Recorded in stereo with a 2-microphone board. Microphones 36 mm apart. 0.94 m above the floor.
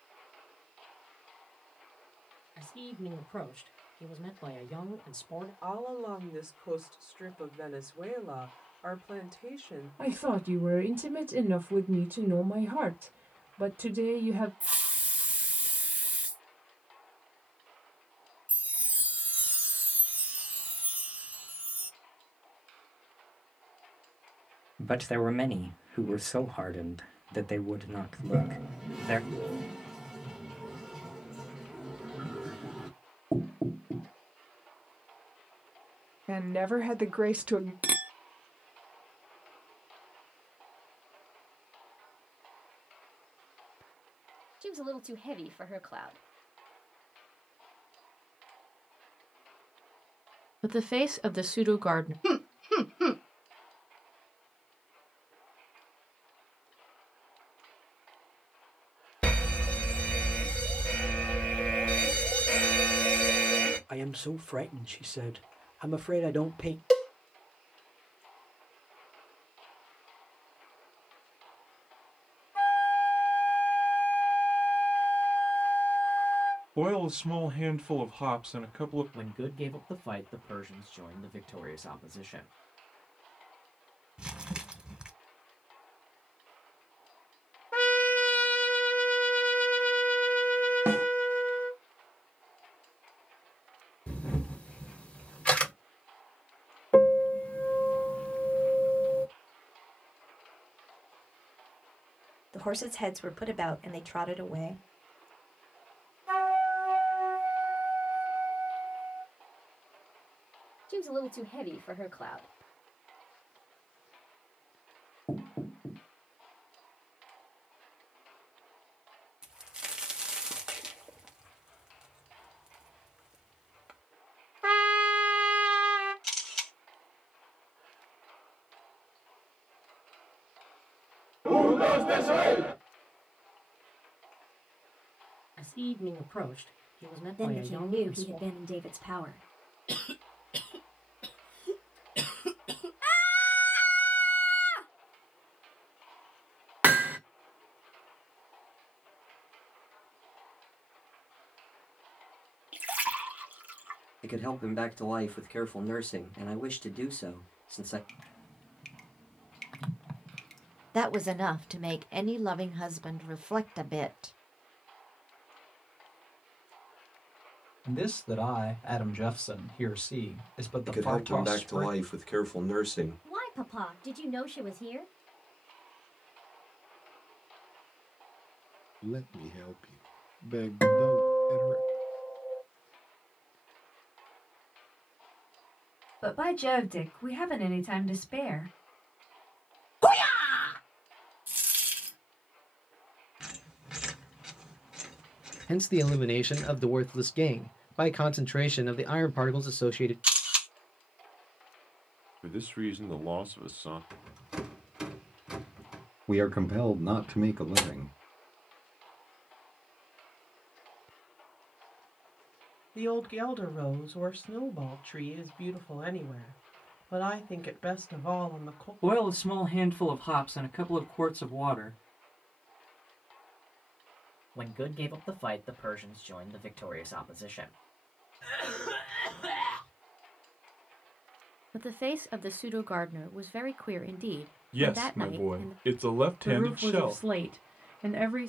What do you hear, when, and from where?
2.6 s a man speaking: 30° left (ahead or behind), 1.0 m
5.6 s a woman speaking: 20° right (ahead or behind), 1.0 m
10.0 s a woman speaking: 70° right (ahead or behind), 0.8 m
14.6 s a hiss: 40° right (ahead or behind), 0.7 m
18.5 s a chime: 50° right (ahead or behind), 0.6 m
24.8 s a man speaking: 5° left (ahead or behind), 0.8 m
28.2 s a toilet flushing: 15° right (ahead or behind), 0.6 m
33.3 s knocking: 10° right (ahead or behind), 0.9 m
36.3 s a woman speaking: 40° right (ahead or behind), 0.7 m
37.8 s a clink: 60° right (ahead or behind), 0.5 m
44.6 s a woman speaking: 30° right (ahead or behind), 0.7 m
50.6 s a woman speaking: 25° right (ahead or behind), 0.5 m
52.2 s laughter: 5° right (ahead or behind), 0.7 m
59.2 s a fire alarm: 30° left (ahead or behind), 1.9 m
63.9 s a man speaking: 20° right (ahead or behind), 1.1 m
66.9 s a cowbell: 10° left (ahead or behind), 0.6 m
72.5 s a flute: 60° left (ahead or behind), 0.8 m
76.8 s a man speaking: 20° right (ahead or behind), 0.7 m
79.1 s a man speaking: 5° left (ahead or behind), 0.8 m
84.2 s crumpling: 25° right (ahead or behind), 1.4 m
87.7 s a trumpet: 50° left (ahead or behind), 1.2 m
90.9 s a snare drum: 80° right, 0.6 m
94.1 s a camera shutter: 35° left (ahead or behind), 1.4 m
96.9 s a piano: 40° left (ahead or behind), 0.7 m
102.5 s a woman speaking: centre (ahead or behind), 1.1 m
106.3 s a flute: 40° right (ahead or behind), 1.0 m
110.9 s a woman speaking: 45° left (ahead or behind), 1.0 m
115.3 s knocking: 50° left (ahead or behind), 0.9 m
119.4 s a crack: 25° right (ahead or behind), 0.8 m
124.6 s a trumpet: 45° right (ahead or behind), 1.0 m
126.2 s a camera shutter: 5° left (ahead or behind), 1.2 m
131.4 s a shout: 30° right (ahead or behind), 0.8 m
135.6 s a man speaking: 45° left (ahead or behind), 1.5 m
137.4 s a woman speaking: 30° right (ahead or behind), 0.9 m
139.9 s a cough: 40° left (ahead or behind), 0.8 m
143.0 s a scream: 60° left (ahead or behind), 0.5 m
146.8 s hammering: 65° right (ahead or behind), 0.7 m
152.7 s a splash: 45° right (ahead or behind), 0.7 m
154.2 s a man speaking: 35° left (ahead or behind), 1.1 m
158.1 s dripping: 15° left (ahead or behind), 0.5 m
160.9 s a woman speaking: 25° right (ahead or behind), 0.5 m
167.8 s a man speaking: 30° left (ahead or behind), 1.4 m
170.9 s a man speaking: centre (ahead or behind), 0.9 m
173.2 s a woman speaking: 10° left (ahead or behind), 0.8 m
179.0 s a man speaking: 35° left (ahead or behind), 0.5 m
180.8 s a guitar: 50° left (ahead or behind), 1.1 m
186.2 s a woman speaking: 40° left (ahead or behind), 1.4 m
190.0 s a shout: 50° left (ahead or behind), 0.7 m
191.5 s a dropped coin: 80° right, 0.9 m
193.4 s a squeak: 20° right (ahead or behind), 0.7 m
195.7 s a man speaking: 40° left (ahead or behind), 0.5 m
200.2 s a camera shutter: 35° right (ahead or behind), 0.9 m
202.4 s a man speaking: 50° right (ahead or behind), 0.6 m
204.1 s a rattle: 20° right (ahead or behind), 1.2 m
206.3 s a man speaking: 50° right (ahead or behind), 0.6 m
207.8 s tearing paper: 5° right (ahead or behind), 0.9 m
212.9 s a woman speaking: 50° left (ahead or behind), 1.5 m
219.0 s a man speaking: 55° left (ahead or behind), 0.9 m
224.6 s a man speaking: 50° left (ahead or behind), 1.3 m
228.4 s a cough: 30° left (ahead or behind), 1.5 m
231.7 s a woman speaking: 65° right (ahead or behind), 0.5 m
234.7 s a man speaking: 65° right (ahead or behind), 0.7 m
236.4 s a woman speaking: 55° right (ahead or behind), 0.6 m